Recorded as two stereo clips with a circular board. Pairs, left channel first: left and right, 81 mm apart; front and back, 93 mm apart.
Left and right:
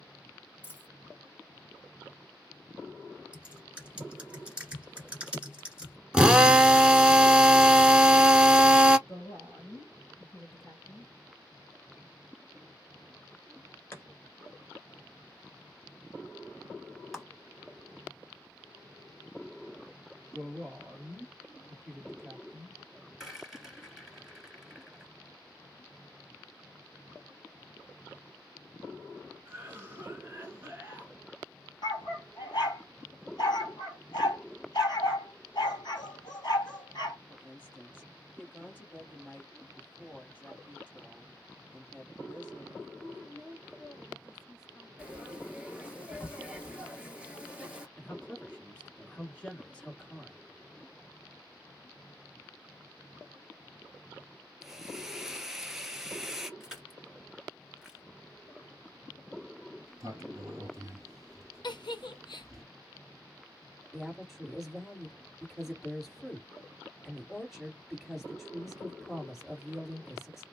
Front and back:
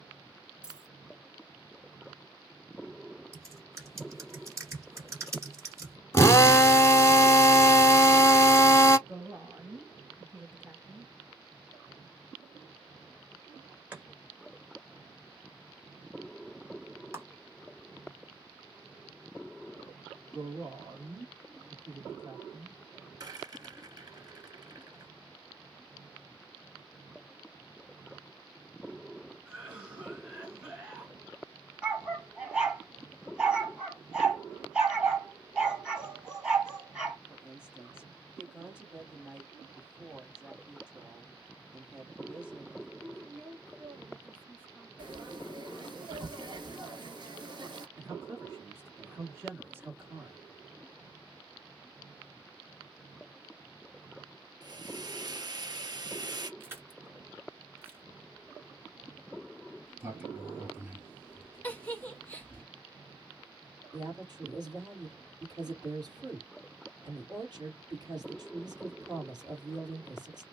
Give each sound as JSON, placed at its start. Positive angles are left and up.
{"t": 0.6, "sound": "a dropped coin", "azimuth_deg": 110, "distance_m": 0.7}
{"t": 3.3, "sound": "typing on a keyboard", "azimuth_deg": -155, "distance_m": 1.6}
{"t": 6.1, "sound": "a drill", "azimuth_deg": -20, "distance_m": 0.6}
{"t": 9.1, "sound": "a woman speaking", "azimuth_deg": 125, "distance_m": 1.6}
{"t": 13.9, "sound": "chopping", "azimuth_deg": 125, "distance_m": 1.6}
{"t": 17.1, "sound": "a clap", "azimuth_deg": 180, "distance_m": 1.3}
{"t": 20.3, "sound": "a woman speaking", "azimuth_deg": -175, "distance_m": 1.7}
{"t": 23.2, "sound": "a rattle", "azimuth_deg": -175, "distance_m": 2.0}
{"t": 29.4, "sound": "a cough", "azimuth_deg": -110, "distance_m": 1.2}
{"t": 31.8, "sound": "a dog barking", "azimuth_deg": 100, "distance_m": 1.3}
{"t": 37.3, "sound": "a woman speaking", "azimuth_deg": 120, "distance_m": 1.4}
{"t": 43.0, "sound": "a woman speaking", "azimuth_deg": -35, "distance_m": 1.5}
{"t": 45.0, "sound": "frying", "azimuth_deg": -165, "distance_m": 1.1}
{"t": 48.0, "sound": "a man speaking", "azimuth_deg": 150, "distance_m": 1.3}
{"t": 54.6, "sound": "a hiss", "azimuth_deg": -170, "distance_m": 0.7}
{"t": 56.6, "sound": "crushing", "azimuth_deg": -165, "distance_m": 1.2}
{"t": 59.8, "sound": "a sliding door", "azimuth_deg": -115, "distance_m": 1.2}
{"t": 61.6, "sound": "a giggle", "azimuth_deg": 75, "distance_m": 0.7}
{"t": 63.9, "sound": "a woman speaking", "azimuth_deg": -175, "distance_m": 1.8}